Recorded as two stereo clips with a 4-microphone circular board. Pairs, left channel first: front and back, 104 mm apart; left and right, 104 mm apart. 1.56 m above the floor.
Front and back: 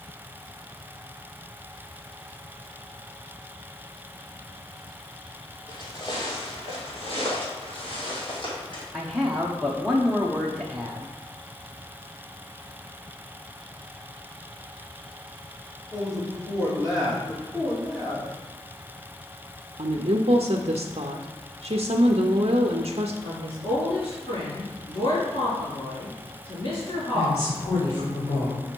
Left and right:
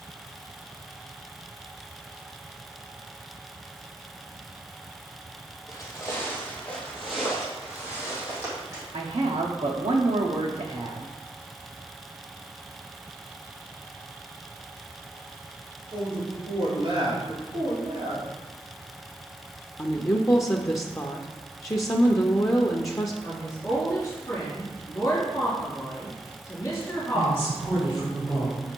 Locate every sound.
5.7 s footsteps: 35° left, 3 m; by 8.8 s 35° right, 4 m
8.9 s a man speaking: 90° right, 0.7 m
15.9 s a man speaking: 55° right, 3 m
19.8 s a woman speaking: 150° left, 0.6 m
23.2 s a woman speaking: 35° left, 3 m
27.1 s a woman speaking: 20° right, 3.5 m